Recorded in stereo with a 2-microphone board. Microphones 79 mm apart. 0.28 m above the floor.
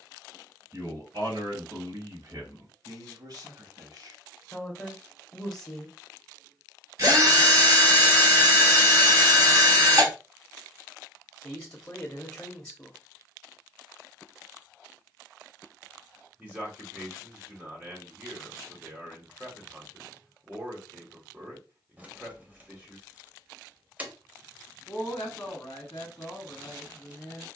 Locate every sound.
0.7 s a man speaking: 45° right (ahead or behind), 2 m
2.9 s a man speaking: 50° right (ahead or behind), 2.5 m
4.5 s a woman speaking: 10° left (ahead or behind), 1.0 m
7.0 s a drill: 45° right (ahead or behind), 1.8 m
11.4 s a man speaking: 10° left (ahead or behind), 1.0 m
16.4 s a man speaking: 20° right (ahead or behind), 1.1 m
22.0 s keys jangling: 20° right (ahead or behind), 0.8 m
24.9 s a woman speaking: centre (ahead or behind), 1.6 m